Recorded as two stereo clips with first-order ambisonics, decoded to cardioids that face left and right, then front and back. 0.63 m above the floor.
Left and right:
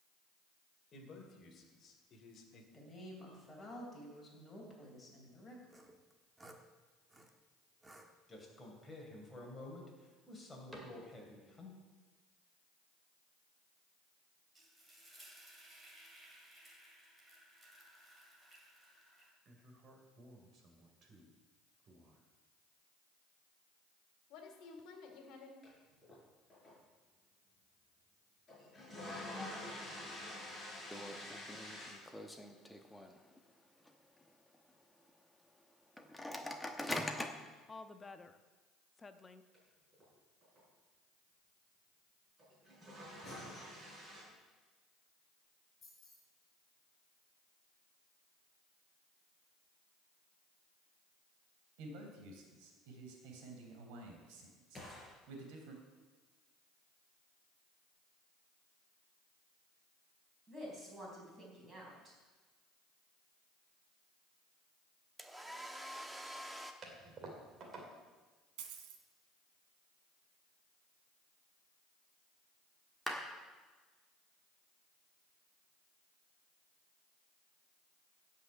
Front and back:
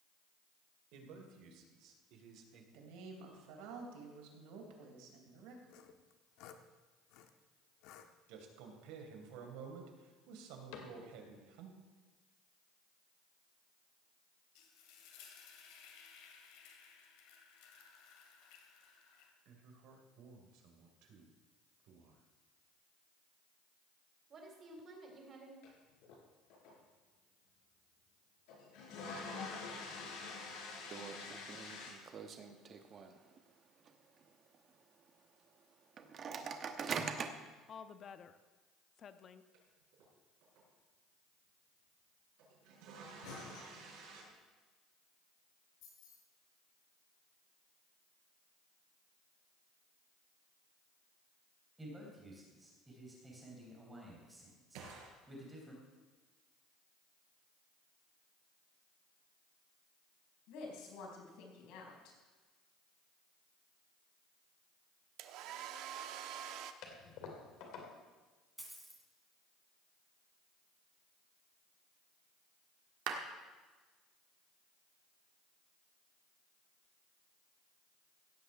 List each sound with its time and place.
0.9 s a man speaking: 155° left, 2.5 m; by 2.6 s 140° left, 1.7 m
2.7 s a woman speaking: 170° left, 3.5 m
5.7 s sawing: 10° right, 0.9 m
8.3 s a man speaking: 170° left, 2.5 m
10.7 s a cupboard door: 5° right, 2 m
14.6 s frying: 10° right, 2 m
19.4 s a man speaking: 145° right, 2.5 m
24.3 s a woman speaking: 120° left, 2.5 m
25.6 s a toilet flushing: 10° left, 7 m
30.9 s a microwave: 175° left, 0.8 m
37.7 s a woman speaking: 25° left, 0.5 m
39.5 s a toilet flushing: 165° right, 5.5 m
43.2 s breathing: 20° left, 7.5 m
45.8 s keys jangling: 25° left, 6.5 m
51.8 s a man speaking: 100° right, 3.5 m
54.8 s a gunshot: 175° left, 3 m
60.5 s a woman speaking: 20° right, 4.5 m
65.2 s a hair dryer: 175° right, 0.7 m
66.8 s a toilet flushing: 30° right, 2.5 m
68.6 s a dropped coin: 90° right, 1.8 m
73.1 s a clap: 170° right, 1.5 m